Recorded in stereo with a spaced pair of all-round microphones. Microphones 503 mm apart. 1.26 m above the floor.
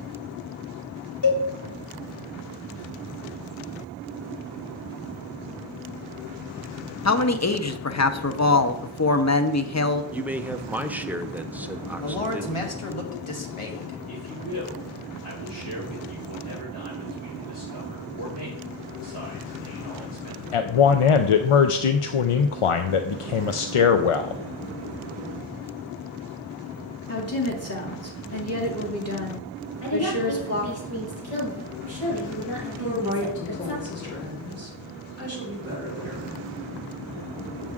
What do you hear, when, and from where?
1.2 s a cowbell: 55° left (ahead or behind), 2 m
7.0 s a man speaking: 35° left (ahead or behind), 0.6 m
10.1 s a man speaking: 5° right (ahead or behind), 0.6 m
12.0 s a man speaking: 80° left, 1.5 m
14.1 s a man speaking: 75° left (ahead or behind), 5 m
20.5 s a man speaking: 85° left, 0.5 m
27.1 s a woman speaking: 30° left (ahead or behind), 2 m
29.8 s a woman speaking: 60° left (ahead or behind), 4.5 m
32.8 s a woman speaking: 30° left (ahead or behind), 4 m